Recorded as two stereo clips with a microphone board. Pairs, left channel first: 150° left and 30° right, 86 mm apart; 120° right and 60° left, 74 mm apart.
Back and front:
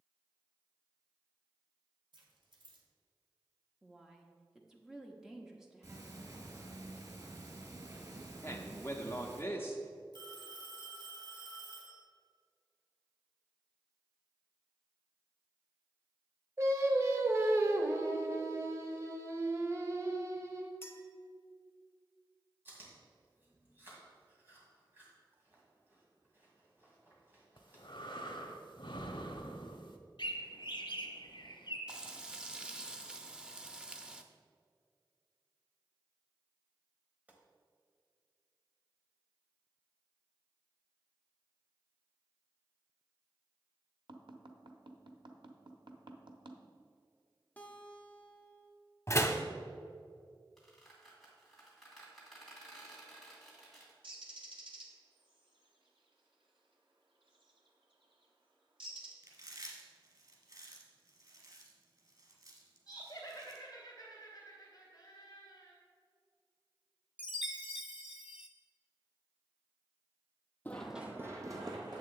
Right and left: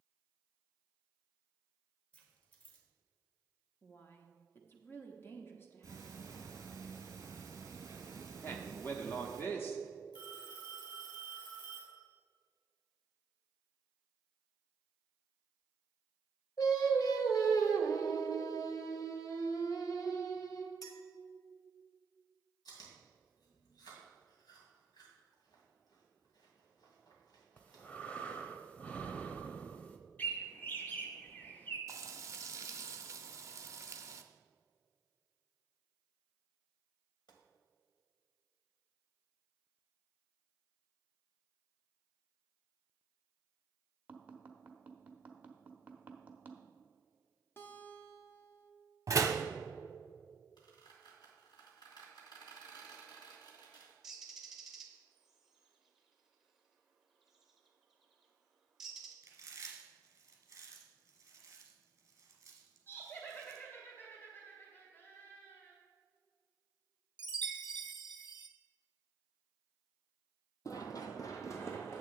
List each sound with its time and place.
2.1 s keys jangling: 50° right, 1.4 m
3.8 s a woman speaking: 110° right, 1.0 m
5.8 s ticking: 15° left, 1.5 m
8.4 s a man speaking: 165° right, 0.8 m
10.1 s a phone ringing: 10° right, 3.5 m
16.6 s singing: 90° right, 0.9 m
20.8 s a clink: 150° right, 0.9 m
22.6 s chewing: 95° right, 2.5 m
27.6 s breathing: 170° left, 0.8 m
30.2 s a bird: 175° left, 1.1 m
31.9 s frying: 45° left, 0.6 m
37.3 s a gunshot: 105° right, 1.2 m
44.1 s tapping: 5° right, 0.8 m
47.6 s a guitar: 155° right, 0.8 m
49.1 s a door slam: 100° left, 0.7 m
50.6 s a squeak: 125° right, 2.5 m
54.0 s a bird: 25° right, 1.3 m
59.2 s chewing: 10° left, 1.8 m
62.9 s laughter: 175° right, 1.8 m
67.2 s a chime: 45° left, 0.7 m
70.7 s running footsteps: 145° right, 0.9 m; by 72.0 s 65° right, 2 m